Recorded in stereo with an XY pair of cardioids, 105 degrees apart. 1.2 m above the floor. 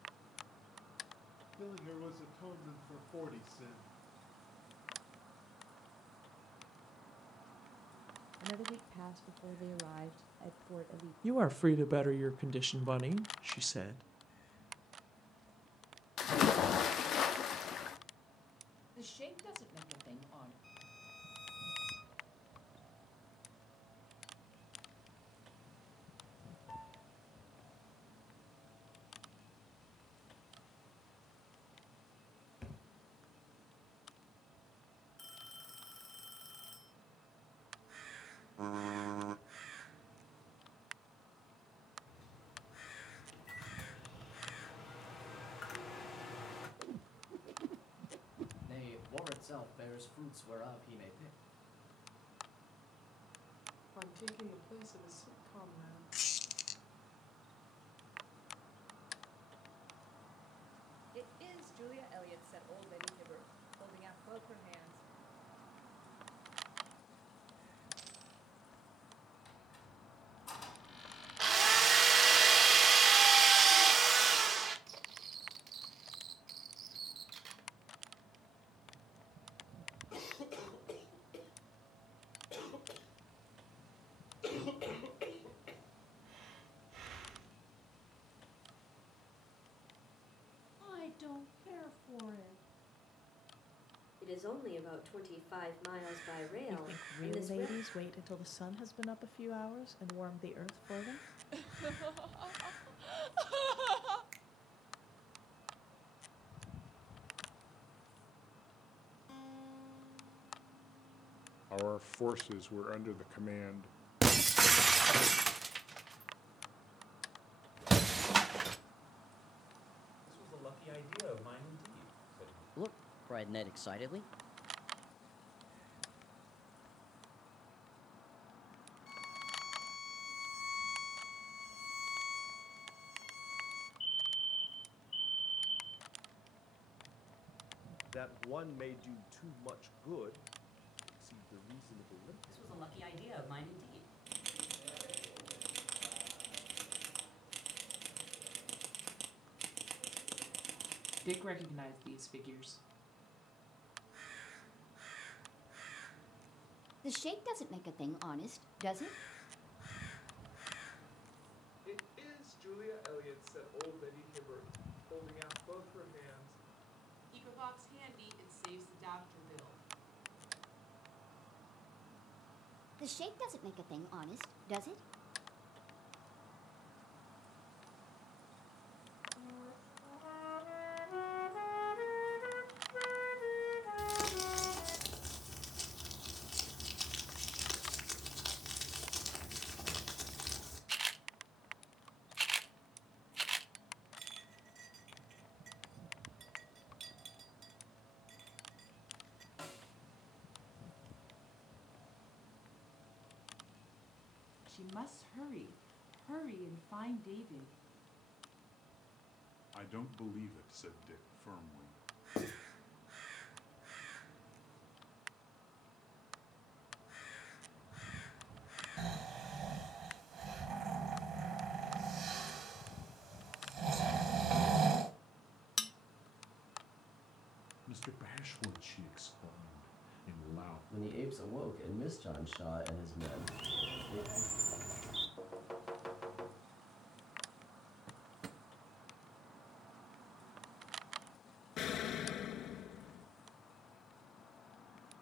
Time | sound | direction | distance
1.6 | a man speaking | 45° left | 2.5 m
8.4 | a woman speaking | 55° right | 0.7 m
11.2 | a woman speaking | 10° right | 0.7 m
16.2 | a splash | 70° left | 1.2 m
18.9 | a woman speaking | 15° left | 2.5 m
20.6 | a violin | 30° left | 1.6 m
26.7 | a piano | 35° left | 4 m
32.6 | a thud | 25° left | 3.5 m
35.2 | a phone ringing | 35° left | 4.5 m
38.6 | typing on a keyboard | 60° right | 0.5 m
42.1 | a microwave | 50° left | 2.5 m
46.8 | a whoosh | 70° right | 0.5 m
48.7 | a man speaking | 60° left | 3 m
54.0 | a woman speaking | 35° left | 3.5 m
56.1 | a squeak | 70° left | 0.5 m
61.1 | a woman speaking | 65° right | 2.0 m
68.0 | a dropped coin | 60° right | 2.5 m
69.5 | a squeak | 40° left | 4.5 m
71.4 | a drill | 40° right | 1.7 m
74.9 | cutlery clinking | 50° right | 0.9 m
80.1 | a cough | 65° left | 3.5 m
86.2 | breathing | 65° right | 2.5 m
90.8 | a woman speaking | 50° left | 1.7 m
94.2 | a woman speaking | 40° left | 4 m
96.7 | a woman speaking | 55° left | 1.0 m
101.5 | laughter | 40° right | 0.7 m
104.3 | a finger snap | 65° right | 0.8 m
109.3 | a guitar | 35° left | 4 m
111.7 | a man speaking | 50° left | 0.6 m
114.2 | breaking glass | 25° right | 0.9 m
120.3 | a man speaking | 40° left | 4 m
122.8 | a man speaking | 35° left | 0.5 m
129.1 | a violin | 65° left | 1.1 m
134.0 | a fire alarm | 50° left | 3 m
138.1 | a man speaking | 60° left | 0.8 m
142.5 | a man speaking | 35° left | 4.5 m
144.3 | a bell | 50° right | 1.8 m
151.2 | a woman speaking | 5° right | 2.0 m
157.0 | a woman speaking | 15° left | 1.4 m
161.8 | a woman speaking | 45° left | 4 m
167.3 | a woman speaking | 70° right | 3 m
173.0 | a woman speaking | 60° right | 1.1 m
179.4 | a flute | 55° left | 1.9 m
184.0 | crumpling | 15° left | 2.5 m
190.9 | a camera shutter | 20° right | 0.6 m
194.2 | a clink | 45° right | 2 m
199.6 | a snare drum | 15° left | 1.4 m
204.7 | a woman speaking | 15° left | 3 m
209.7 | a man speaking | 35° left | 1.9 m
212.4 | writing | 65° left | 1.9 m
219.0 | snoring | 55° right | 2.5 m
225.8 | a bell | 30° left | 1.0 m
227.9 | a man speaking | 60° left | 1.2 m
230.9 | a man speaking | 15° left | 2.5 m
233.2 | a bird | 10° right | 2.0 m
235.4 | knocking | 10° left | 1.5 m
238.1 | a drawer | 40° right | 0.9 m
241.8 | an explosion | 65° left | 0.6 m